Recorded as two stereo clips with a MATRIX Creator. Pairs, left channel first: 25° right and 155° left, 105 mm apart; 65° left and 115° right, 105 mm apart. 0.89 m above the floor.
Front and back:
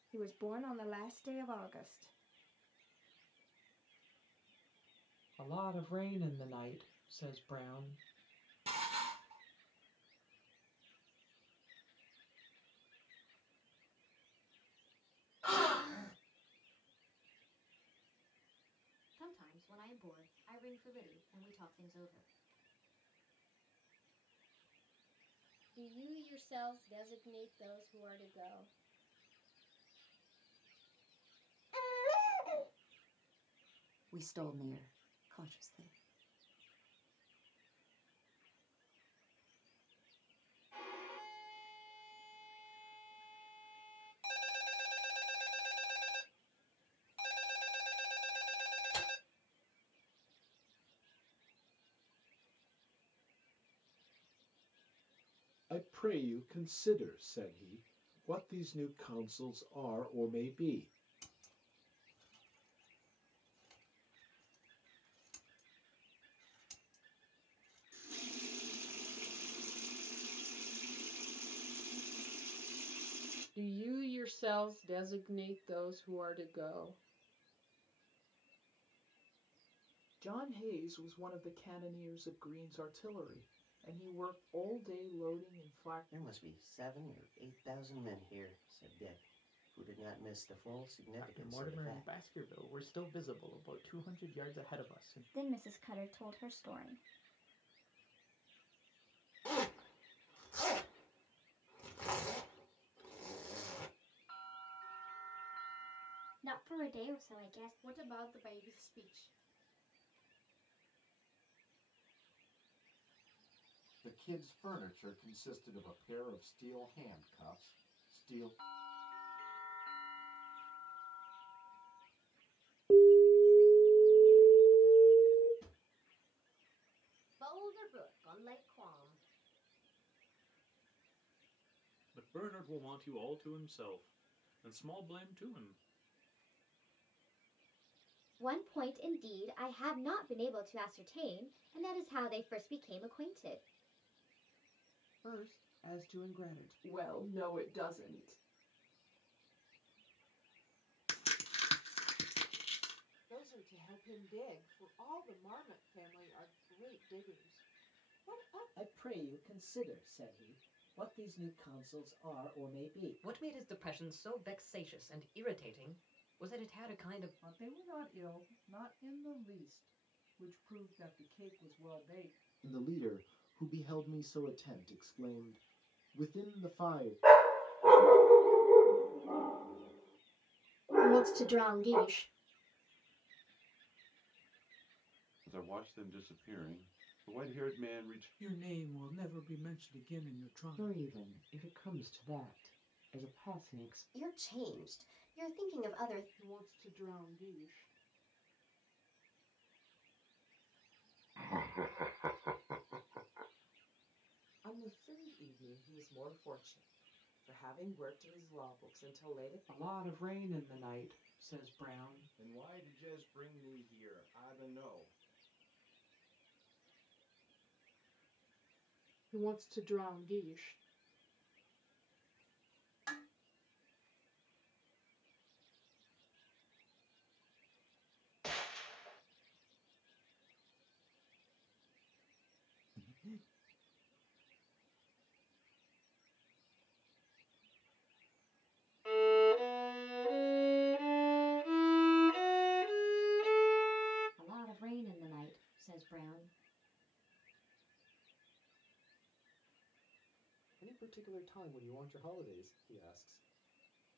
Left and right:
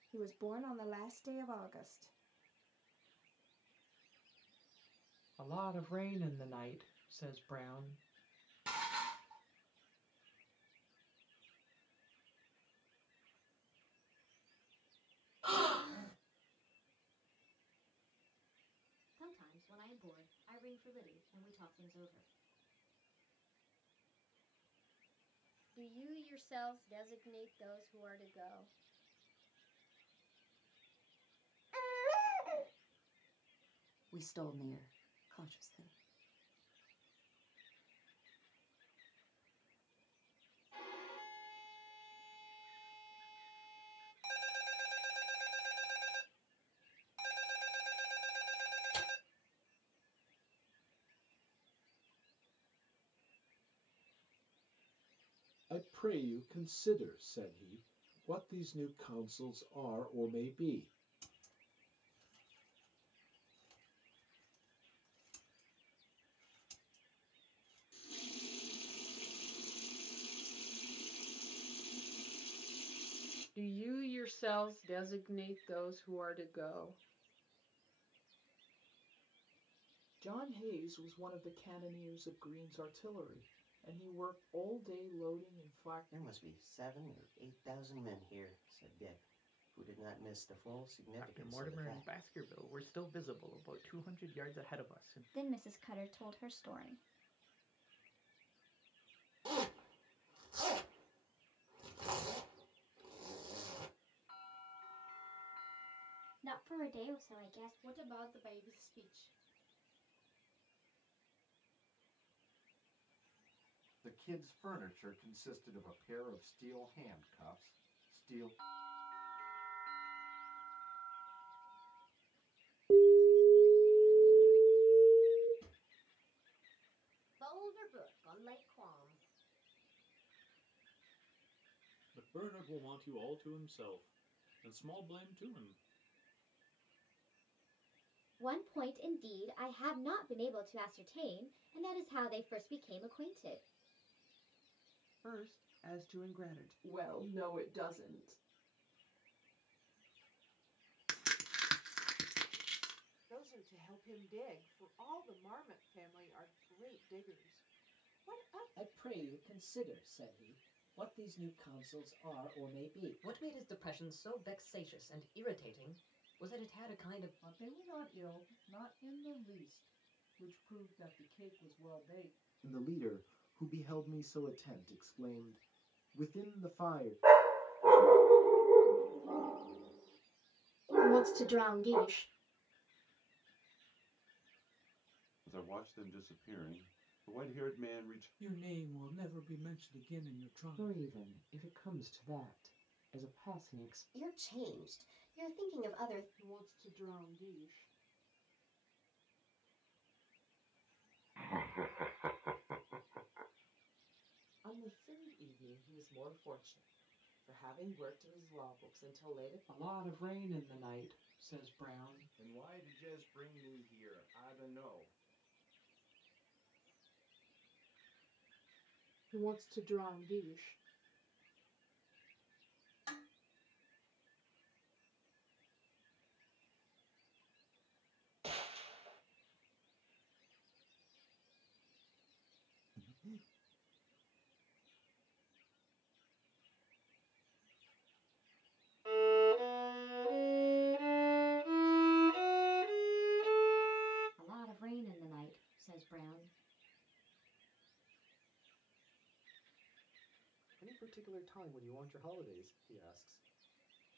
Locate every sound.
0.1 s a woman speaking: 135° right, 0.5 m
5.4 s a woman speaking: 5° right, 0.8 m
8.7 s dishes clattering: 170° left, 0.7 m
15.4 s a gasp: 105° right, 1.7 m
19.2 s a woman speaking: 110° right, 2 m
25.8 s a woman speaking: 165° left, 0.6 m
31.7 s a baby crying: 40° right, 0.6 m
34.1 s a woman speaking: 110° left, 0.5 m
40.7 s a violin: 130° right, 1.6 m
44.2 s a ringtone: 55° right, 0.9 m
48.9 s tearing paper: 115° right, 1.8 m
55.7 s a man speaking: 125° right, 0.9 m
61.2 s scissors: 115° right, 1.6 m
67.9 s a running tap: 90° left, 0.5 m
73.6 s a woman speaking: 140° left, 0.6 m
80.2 s a woman speaking: 105° right, 1.6 m
86.1 s a man speaking: 165° right, 1.6 m
91.2 s a man speaking: 5° right, 0.5 m
95.3 s a woman speaking: 175° left, 0.6 m
99.5 s a zipper: 95° right, 0.7 m
104.3 s a bell: 115° right, 1.7 m
106.4 s a woman speaking: 160° right, 1.9 m
107.8 s a woman speaking: 115° right, 1.6 m
114.0 s a man speaking: 45° right, 1.1 m
118.6 s a bell: 170° right, 1.3 m
122.9 s an alarm: 90° right, 0.7 m
125.6 s a drawer: 110° right, 1.9 m
127.4 s a woman speaking: 160° right, 1.0 m
132.1 s a man speaking: 120° right, 0.9 m
138.4 s a woman speaking: 120° right, 1.3 m
145.2 s a woman speaking: 30° right, 0.6 m
146.8 s a woman speaking: 85° right, 0.8 m
151.1 s a crack: 30° right, 0.6 m
153.3 s a woman speaking: 35° right, 0.9 m
158.8 s a man speaking: 140° right, 1.2 m
163.2 s a man speaking: 85° left, 0.8 m
167.4 s a woman speaking: 95° left, 1.1 m
172.6 s a man speaking: 5° left, 1.0 m
177.2 s a dog barking: 115° right, 0.6 m
181.0 s a woman speaking: 160° right, 1.8 m
185.5 s a man speaking: 100° left, 0.6 m
188.4 s a man speaking: 105° right, 1.0 m
190.8 s a woman speaking: 140° right, 0.7 m
194.1 s a woman speaking: 110° right, 1.5 m
196.4 s a woman speaking: 130° right, 1.5 m
201.4 s laughter: 175° right, 0.6 m
204.6 s a woman speaking: 75° right, 0.9 m
209.7 s a woman speaking: 140° right, 1.4 m
212.4 s a man speaking: 175° right, 0.9 m
219.3 s a woman speaking: 120° right, 0.8 m
223.1 s dishes clattering: 110° right, 1.8 m
228.4 s a gunshot: 105° right, 0.5 m
233.0 s breathing: 145° right, 0.6 m
239.1 s a violin: 120° right, 1.0 m
244.4 s a woman speaking: straight behind, 1.3 m
250.8 s a man speaking: 35° right, 0.8 m